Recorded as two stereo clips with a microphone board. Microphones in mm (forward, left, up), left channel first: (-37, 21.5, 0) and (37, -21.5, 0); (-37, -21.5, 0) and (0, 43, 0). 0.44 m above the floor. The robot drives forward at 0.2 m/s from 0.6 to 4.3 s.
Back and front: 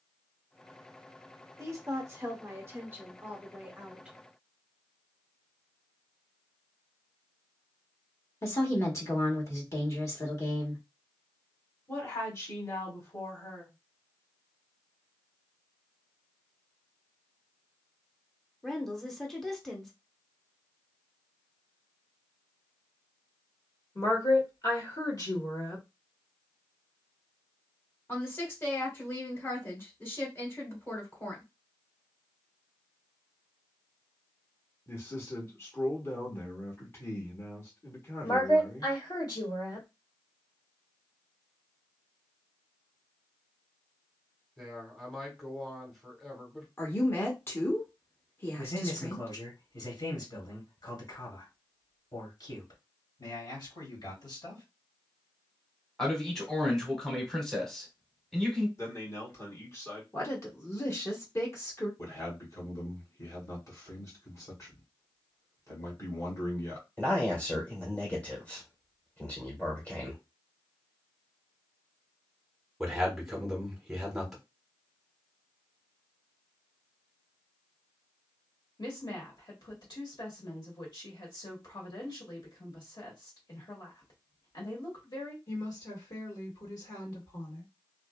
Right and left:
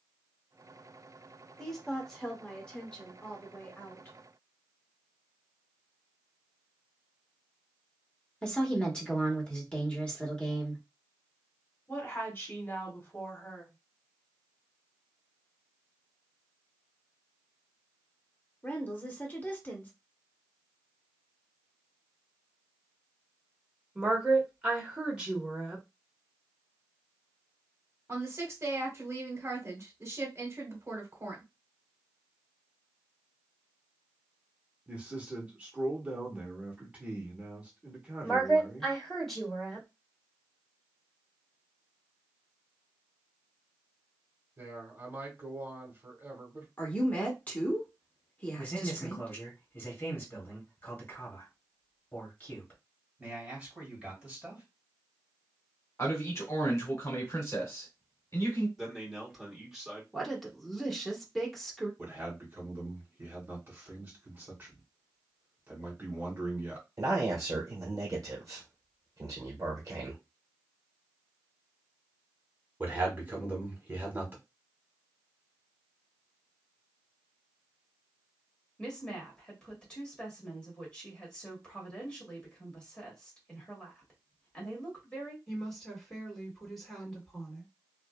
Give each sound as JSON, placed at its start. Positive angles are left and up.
{"t": 1.6, "sound": "a woman speaking", "azimuth_deg": -35, "distance_m": 1.0}
{"t": 8.4, "sound": "a woman speaking", "azimuth_deg": 170, "distance_m": 1.0}
{"t": 11.9, "sound": "a woman speaking", "azimuth_deg": -170, "distance_m": 1.4}
{"t": 18.6, "sound": "a woman speaking", "azimuth_deg": -125, "distance_m": 0.8}
{"t": 23.9, "sound": "a woman speaking", "azimuth_deg": 135, "distance_m": 1.5}
{"t": 28.1, "sound": "a woman speaking", "azimuth_deg": 95, "distance_m": 1.2}
{"t": 34.9, "sound": "a man speaking", "azimuth_deg": 115, "distance_m": 0.9}
{"t": 38.2, "sound": "a woman speaking", "azimuth_deg": 155, "distance_m": 2.0}
{"t": 44.6, "sound": "a man speaking", "azimuth_deg": 60, "distance_m": 1.2}
{"t": 46.8, "sound": "a woman speaking", "azimuth_deg": -175, "distance_m": 0.8}
{"t": 48.6, "sound": "a man speaking", "azimuth_deg": 180, "distance_m": 1.8}
{"t": 53.2, "sound": "a man speaking", "azimuth_deg": 135, "distance_m": 2.0}
{"t": 56.0, "sound": "a man speaking", "azimuth_deg": -130, "distance_m": 1.2}
{"t": 58.8, "sound": "a man speaking", "azimuth_deg": 145, "distance_m": 1.5}
{"t": 60.1, "sound": "a woman speaking", "azimuth_deg": 155, "distance_m": 1.1}
{"t": 62.0, "sound": "a man speaking", "azimuth_deg": 110, "distance_m": 1.6}
{"t": 67.0, "sound": "a man speaking", "azimuth_deg": 90, "distance_m": 1.1}
{"t": 72.8, "sound": "a man speaking", "azimuth_deg": 50, "distance_m": 1.3}
{"t": 78.8, "sound": "a woman speaking", "azimuth_deg": 165, "distance_m": 1.6}
{"t": 85.5, "sound": "a woman speaking", "azimuth_deg": 160, "distance_m": 2.0}